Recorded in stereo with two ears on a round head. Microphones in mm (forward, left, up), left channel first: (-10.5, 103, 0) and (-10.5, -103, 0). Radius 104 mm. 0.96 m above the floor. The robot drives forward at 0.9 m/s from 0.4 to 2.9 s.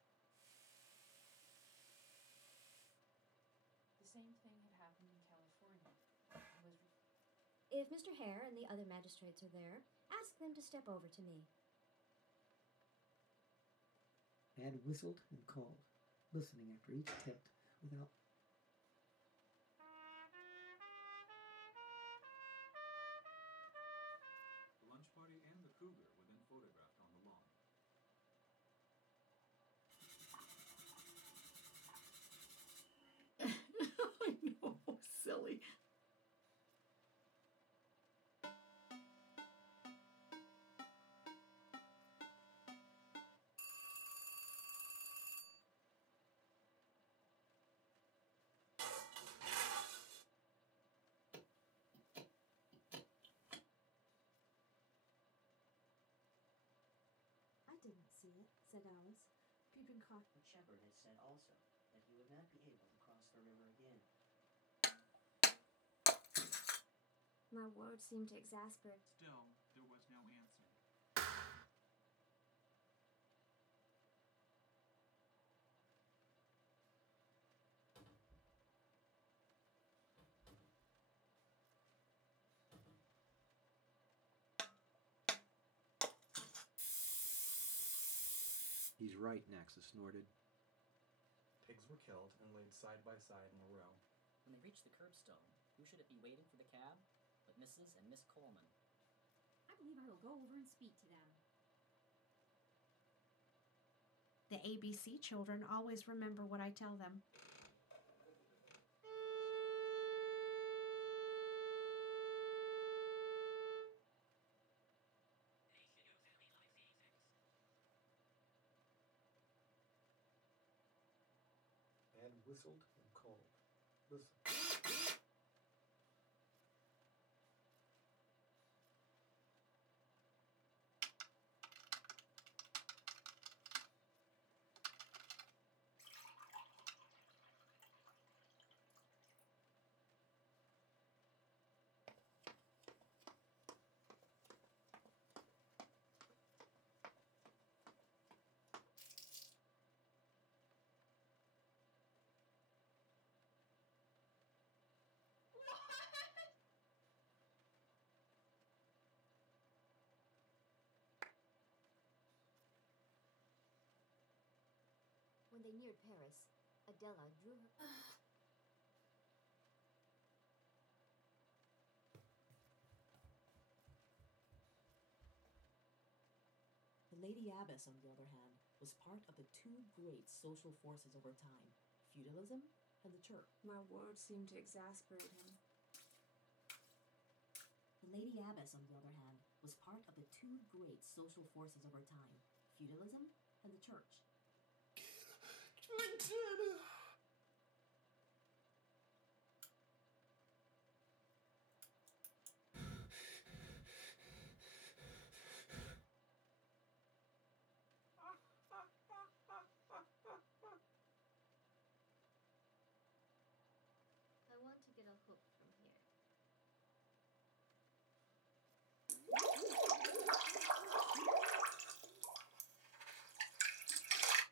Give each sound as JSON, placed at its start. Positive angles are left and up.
{"t": 4.0, "sound": "a woman speaking", "side_deg": -10, "distance_m": 4.0}
{"t": 5.8, "sound": "a cupboard door", "side_deg": -10, "distance_m": 0.5}
{"t": 7.7, "sound": "a woman speaking", "side_deg": -20, "distance_m": 0.9}
{"t": 14.6, "sound": "a man speaking", "side_deg": 35, "distance_m": 0.8}
{"t": 17.1, "sound": "a gunshot", "side_deg": 0, "distance_m": 3.0}
{"t": 19.8, "sound": "a trumpet", "side_deg": -30, "distance_m": 1.3}
{"t": 24.8, "sound": "a man speaking", "side_deg": 40, "distance_m": 1.1}
{"t": 29.9, "sound": "cutlery clinking", "side_deg": 0, "distance_m": 4.0}
{"t": 33.4, "sound": "a giggle", "side_deg": 25, "distance_m": 1.3}
{"t": 38.4, "sound": "a ringtone", "side_deg": 55, "distance_m": 1.2}
{"t": 43.6, "sound": "a phone ringing", "side_deg": 15, "distance_m": 3.5}
{"t": 48.8, "sound": "dishes clattering", "side_deg": -60, "distance_m": 0.6}
{"t": 51.3, "sound": "ticking", "side_deg": -10, "distance_m": 1.9}
{"t": 57.7, "sound": "a woman speaking", "side_deg": 50, "distance_m": 0.6}
{"t": 60.3, "sound": "a man speaking", "side_deg": 0, "distance_m": 3.0}
{"t": 64.8, "sound": "breaking glass", "side_deg": 45, "distance_m": 0.6}
{"t": 67.5, "sound": "a woman speaking", "side_deg": 20, "distance_m": 1.1}
{"t": 69.1, "sound": "a woman speaking", "side_deg": 70, "distance_m": 1.3}
{"t": 71.2, "sound": "a thud", "side_deg": -55, "distance_m": 0.7}
{"t": 78.0, "sound": "a cupboard door", "side_deg": 5, "distance_m": 3.5}
{"t": 84.6, "sound": "breaking glass", "side_deg": 5, "distance_m": 0.6}
{"t": 86.8, "sound": "a hiss", "side_deg": 10, "distance_m": 3.0}
{"t": 89.0, "sound": "a man speaking", "side_deg": -55, "distance_m": 0.5}
{"t": 91.6, "sound": "a man speaking", "side_deg": -20, "distance_m": 1.1}
{"t": 94.5, "sound": "a man speaking", "side_deg": -25, "distance_m": 1.3}
{"t": 99.7, "sound": "a woman speaking", "side_deg": -30, "distance_m": 1.7}
{"t": 104.5, "sound": "a woman speaking", "side_deg": 55, "distance_m": 0.5}
{"t": 107.3, "sound": "a squeak", "side_deg": 50, "distance_m": 1.3}
{"t": 109.0, "sound": "a violin", "side_deg": -10, "distance_m": 3.5}
{"t": 115.7, "sound": "whispering", "side_deg": 30, "distance_m": 0.6}
{"t": 122.1, "sound": "a man speaking", "side_deg": 10, "distance_m": 3.0}
{"t": 124.5, "sound": "a drill", "side_deg": -5, "distance_m": 1.5}
{"t": 131.0, "sound": "typing on a keyboard", "side_deg": -70, "distance_m": 0.7}
{"t": 136.0, "sound": "a splash", "side_deg": 25, "distance_m": 2.5}
{"t": 142.1, "sound": "running footsteps", "side_deg": -25, "distance_m": 1.1}
{"t": 149.0, "sound": "crumpling", "side_deg": 20, "distance_m": 2.5}
{"t": 155.5, "sound": "laughter", "side_deg": 30, "distance_m": 2.0}
{"t": 161.2, "sound": "a clap", "side_deg": -55, "distance_m": 0.6}
{"t": 165.5, "sound": "a woman speaking", "side_deg": 15, "distance_m": 0.5}
{"t": 167.8, "sound": "breathing", "side_deg": 20, "distance_m": 1.6}
{"t": 172.1, "sound": "running footsteps", "side_deg": -40, "distance_m": 1.1}
{"t": 177.1, "sound": "a woman speaking", "side_deg": 30, "distance_m": 0.9}
{"t": 183.6, "sound": "a woman speaking", "side_deg": 25, "distance_m": 1.3}
{"t": 185.2, "sound": "a splash", "side_deg": 45, "distance_m": 1.6}
{"t": 188.0, "sound": "a woman speaking", "side_deg": 80, "distance_m": 0.8}
{"t": 195.0, "sound": "a sneeze", "side_deg": -20, "distance_m": 0.7}
{"t": 199.6, "sound": "a crack", "side_deg": -10, "distance_m": 3.0}
{"t": 202.7, "sound": "breathing", "side_deg": -5, "distance_m": 1.3}
{"t": 208.2, "sound": "laughter", "side_deg": 5, "distance_m": 3.5}
{"t": 214.5, "sound": "a woman speaking", "side_deg": 60, "distance_m": 0.9}
{"t": 219.1, "sound": "dripping", "side_deg": -30, "distance_m": 1.2}